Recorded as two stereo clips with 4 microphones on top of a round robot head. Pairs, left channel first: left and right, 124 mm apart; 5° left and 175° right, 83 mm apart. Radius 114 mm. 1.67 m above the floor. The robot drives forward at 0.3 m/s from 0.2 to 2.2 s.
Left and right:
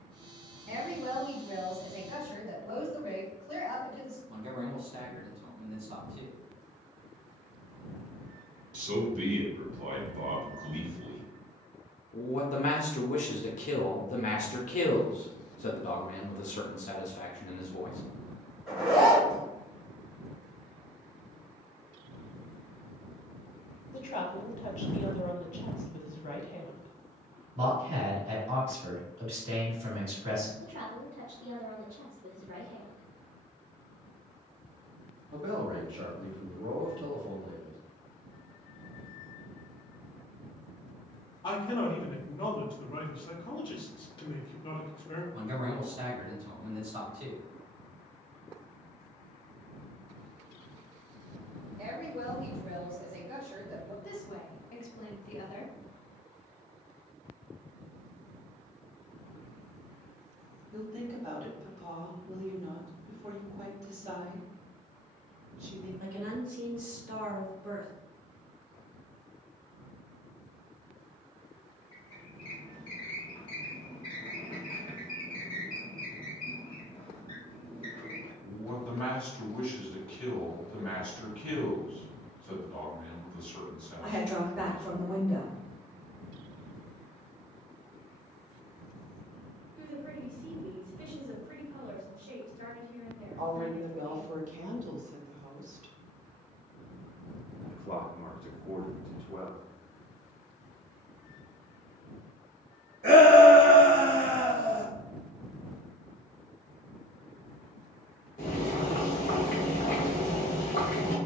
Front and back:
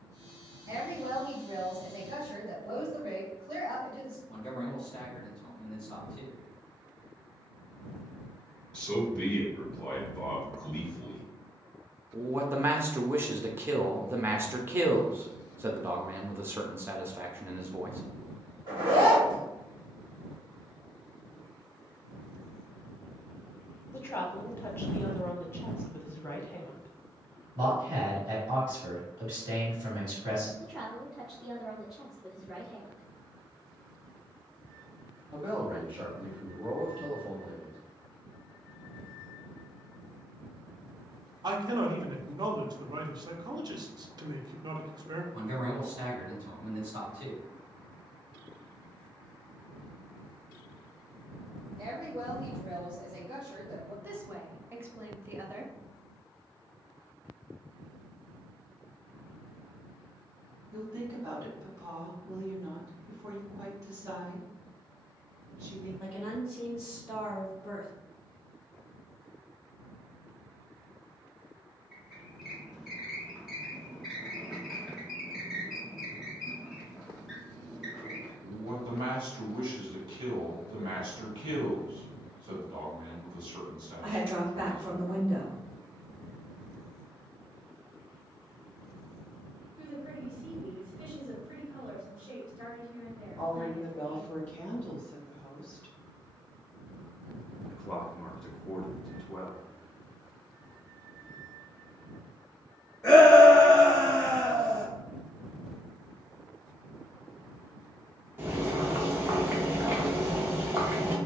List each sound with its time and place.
0.7 s a woman speaking: 120° right, 1.7 m; by 4.2 s 135° right, 2 m
4.3 s a man speaking: 55° right, 0.9 m
8.7 s a man speaking: 75° right, 1.3 m
12.1 s a man speaking: 120° left, 0.5 m
18.7 s a zipper: 170° right, 1.2 m
23.9 s a woman speaking: 65° left, 0.8 m
27.6 s a man speaking: 130° right, 1.9 m
30.6 s a woman speaking: 90° right, 0.9 m
35.3 s a man speaking: 150° right, 1.2 m
41.4 s a man speaking: 145° left, 0.7 m
45.3 s a man speaking: 135° right, 1.7 m
51.8 s a woman speaking: 140° right, 0.7 m
54.0 s a woman speaking: 120° left, 0.7 m
60.7 s a woman speaking: 120° right, 1.3 m
66.0 s a woman speaking: 100° right, 0.8 m
71.9 s a squeak: 100° left, 0.5 m
78.4 s a man speaking: 175° left, 1.6 m
84.0 s a woman speaking: 175° right, 1.1 m
89.8 s a woman speaking: 110° right, 1.6 m
93.4 s a woman speaking: 70° right, 0.8 m
97.7 s a man speaking: 80° left, 0.6 m
103.0 s a shout: 85° right, 1.4 m
108.4 s boiling: 130° left, 0.5 m